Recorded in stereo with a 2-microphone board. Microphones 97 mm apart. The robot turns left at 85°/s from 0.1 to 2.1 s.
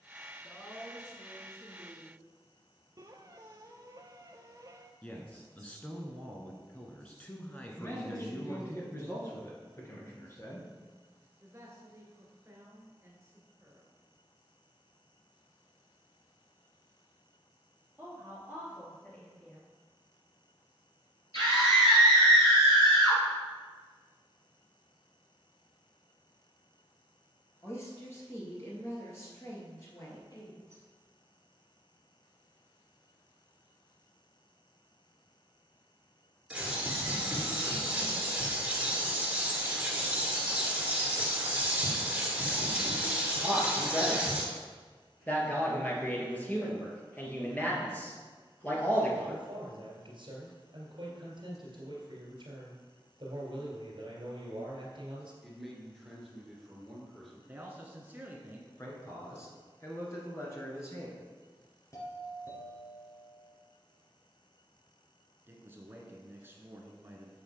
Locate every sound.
0.4 s a woman speaking: centre (ahead or behind), 1.2 m; by 2.3 s 10° left (ahead or behind), 1.2 m
3.0 s a squeak: 40° right (ahead or behind), 0.8 m
5.0 s a man speaking: 15° left (ahead or behind), 1.1 m
7.8 s a man speaking: 30° left (ahead or behind), 2.0 m
11.4 s a man speaking: 25° right (ahead or behind), 1.9 m
18.0 s a woman speaking: 15° left (ahead or behind), 2.5 m
21.3 s a scream: 40° left (ahead or behind), 3 m
27.6 s a woman speaking: 30° left (ahead or behind), 2 m
30.3 s a woman speaking: 45° left (ahead or behind), 3 m
36.5 s a bird: 10° right (ahead or behind), 1.9 m
43.4 s a man speaking: 15° left (ahead or behind), 2 m
49.3 s a man speaking: 55° right (ahead or behind), 2 m
55.4 s a man speaking: centre (ahead or behind), 2 m
57.5 s a man speaking: 20° right (ahead or behind), 1.0 m
58.8 s a man speaking: 30° left (ahead or behind), 1.9 m
61.9 s a doorbell: 35° left (ahead or behind), 2.5 m
65.5 s a man speaking: 25° right (ahead or behind), 1.1 m